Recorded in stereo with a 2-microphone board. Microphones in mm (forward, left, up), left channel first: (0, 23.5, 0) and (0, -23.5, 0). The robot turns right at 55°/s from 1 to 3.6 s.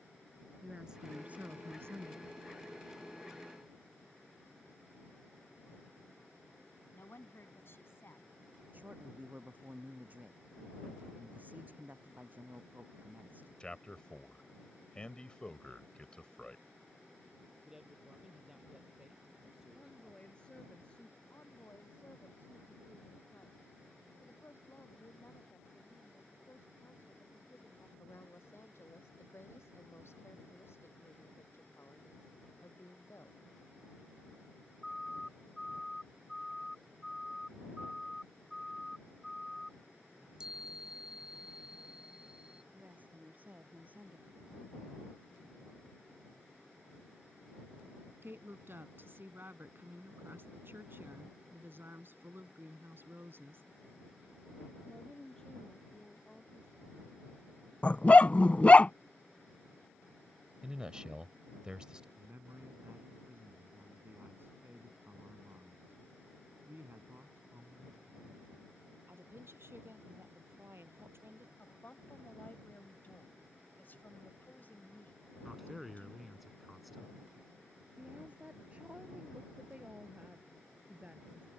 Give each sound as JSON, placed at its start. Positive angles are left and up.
{"t": 0.6, "sound": "a woman speaking", "azimuth_deg": -160}
{"t": 6.9, "sound": "a woman speaking", "side_deg": 60}
{"t": 8.7, "sound": "a man speaking", "side_deg": -40}
{"t": 13.6, "sound": "a man speaking", "side_deg": 20}
{"t": 17.7, "sound": "a man speaking", "side_deg": -10}
{"t": 19.7, "sound": "a woman speaking", "side_deg": 20}
{"t": 21.3, "sound": "a woman speaking", "side_deg": 60}
{"t": 28.0, "sound": "a woman speaking", "side_deg": 65}
{"t": 34.8, "sound": "a siren", "side_deg": 5}
{"t": 40.1, "sound": "a chime", "side_deg": -20}
{"t": 42.7, "sound": "a woman speaking", "side_deg": -35}
{"t": 48.2, "sound": "a woman speaking", "side_deg": -55}
{"t": 54.9, "sound": "a woman speaking", "side_deg": 15}
{"t": 57.8, "sound": "a dog barking", "side_deg": 30}
{"t": 60.6, "sound": "a man speaking", "side_deg": -15}
{"t": 62.2, "sound": "a man speaking", "side_deg": -60}
{"t": 69.1, "sound": "a woman speaking", "side_deg": -60}
{"t": 71.6, "sound": "a woman speaking", "side_deg": 45}
{"t": 75.4, "sound": "a man speaking", "side_deg": 0}
{"t": 78.0, "sound": "a woman speaking", "side_deg": -30}